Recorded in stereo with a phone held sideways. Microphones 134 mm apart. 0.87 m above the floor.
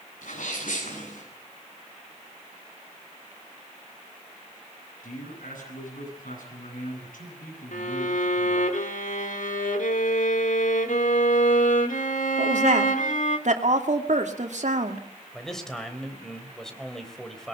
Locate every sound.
0.2 s a sneeze: 80° left, 8 m
5.0 s a man speaking: 85° left, 9.5 m
7.7 s a violin: 75° left (ahead or behind), 2 m
12.4 s a woman speaking: 65° right (ahead or behind), 2.5 m
15.3 s a man speaking: 5° left (ahead or behind), 3.5 m